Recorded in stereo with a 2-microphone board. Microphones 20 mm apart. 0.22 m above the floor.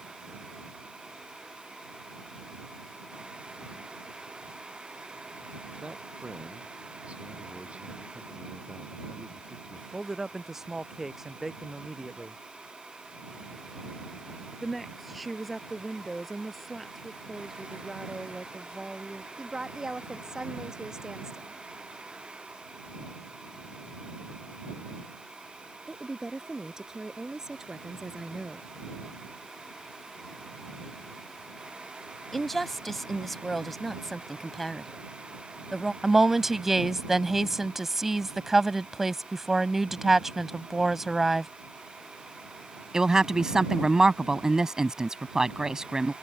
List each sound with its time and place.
5.8 s a man speaking: 75° right (ahead or behind)
9.9 s a man speaking: 25° right (ahead or behind)
14.6 s a woman speaking: centre (ahead or behind)
19.4 s a woman speaking: 30° right (ahead or behind)
25.9 s a woman speaking: 25° right (ahead or behind)
32.3 s a woman speaking: 10° left (ahead or behind)
36.0 s a woman speaking: 15° right (ahead or behind)
42.9 s a woman speaking: 35° right (ahead or behind)